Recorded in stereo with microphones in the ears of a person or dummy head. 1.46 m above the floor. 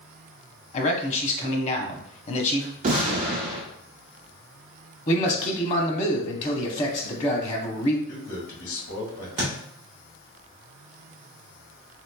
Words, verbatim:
I reckon she's coming now, and the chief... We must keep him on the move until the effects of the drug have a re... to be spoiled by...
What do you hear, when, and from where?
0.7 s a man speaking: 40° left (ahead or behind), 0.7 m
2.8 s an explosion: 35° right (ahead or behind), 0.6 m
5.1 s a man speaking: 35° left (ahead or behind), 0.8 m
8.1 s a man speaking: 65° left (ahead or behind), 1.8 m
9.4 s a thud: 25° right (ahead or behind), 0.8 m